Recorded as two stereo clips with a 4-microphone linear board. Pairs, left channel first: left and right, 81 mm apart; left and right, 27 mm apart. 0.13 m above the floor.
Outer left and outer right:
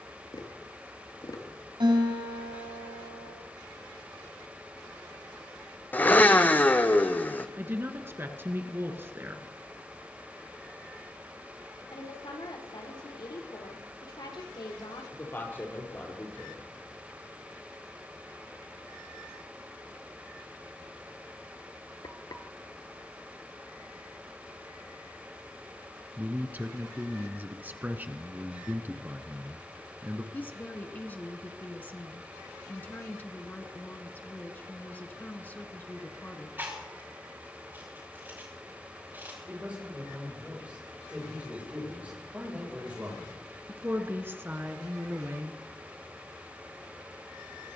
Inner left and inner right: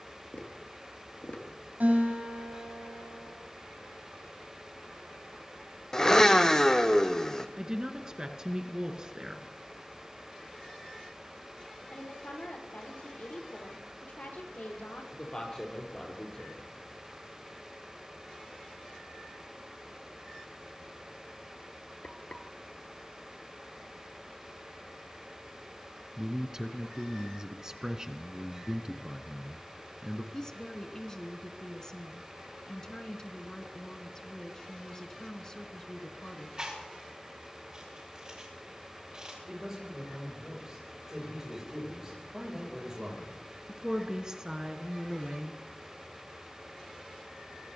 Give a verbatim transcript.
I did not expect to meet wolves there. And in the summer of seventeen eighty-four, the tragic day dawned. The Fox Shepherd finally came. Many technical means of expression were invented by him, and the this very easily did be ascend, and turning to the right along its ridge from those eternal circles we departed. "We must find the wrong horse," said he to his grooms. "Find out what is wrong." The poor beast sighed and went away.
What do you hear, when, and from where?
0.3 s tapping: 60° left (ahead or behind), 3 m
1.8 s a guitar: 75° right (ahead or behind), 8 m
5.9 s a blender: 20° left (ahead or behind), 1.3 m
7.6 s a woman speaking: 30° right (ahead or behind), 1.8 m
11.9 s a woman speaking: 70° left (ahead or behind), 5 m
15.1 s a man speaking: 25° left (ahead or behind), 4.5 m
22.0 s frying: 55° left (ahead or behind), 1.1 m
26.2 s a man speaking: 20° right (ahead or behind), 1.2 m
30.3 s a woman speaking: 25° left (ahead or behind), 1.4 m
36.6 s chewing: 25° right (ahead or behind), 5 m
39.5 s a man speaking: 20° right (ahead or behind), 10 m
43.7 s a woman speaking: 25° right (ahead or behind), 1.5 m